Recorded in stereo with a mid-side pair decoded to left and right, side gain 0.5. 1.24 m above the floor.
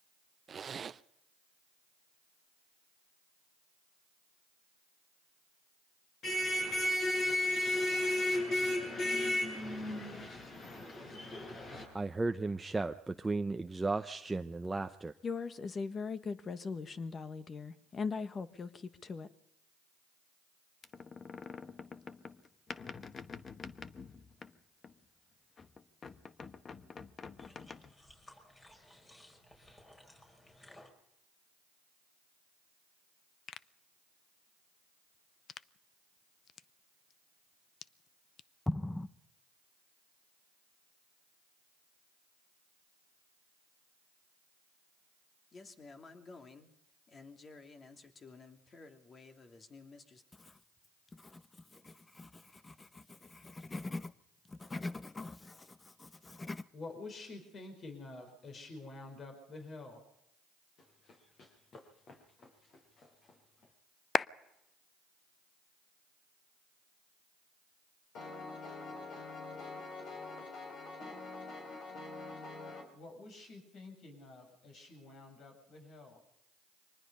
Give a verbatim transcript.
I heard him shout between exhaustion and laughter. Yours is a very good resolution, Dolly dear, and I hope you'll keep to it. Yes, ma'am, I'm going. And Jerry, in answer to an imperative wave of his new mistress... What was she thinking of as she wound up the hill? What was she thinking of as she wound up the hill?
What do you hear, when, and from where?
0.5 s a zipper: 40° right, 0.6 m
6.2 s a car horn: 50° left, 8.5 m
11.9 s a man speaking: 15° right, 0.7 m
15.2 s a woman speaking: 40° left, 1.5 m
20.8 s a squeak: 40° left, 1.0 m
27.4 s chewing: 25° left, 5.5 m
33.5 s a pop: 55° left, 0.5 m
38.7 s an explosion: 15° left, 0.7 m
45.5 s a man speaking: 35° left, 3 m
50.3 s writing: 20° left, 0.7 m
56.7 s a woman speaking: 45° left, 4.5 m
60.8 s running footsteps: 50° left, 6 m
64.2 s a clap: 35° left, 0.5 m
68.2 s a piano: 60° left, 5.5 m
72.9 s a woman speaking: 60° left, 8 m